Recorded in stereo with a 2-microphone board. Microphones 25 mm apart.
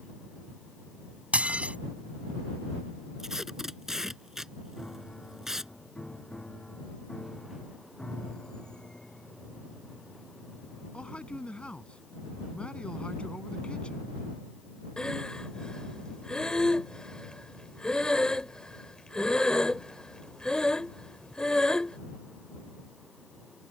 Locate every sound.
1.3 s dishes clattering: 65° right (ahead or behind)
3.2 s tape being pulled: 20° right (ahead or behind)
4.8 s a piano: 30° left (ahead or behind)
10.9 s a man speaking: 45° left (ahead or behind)
15.0 s breathing: 35° left (ahead or behind)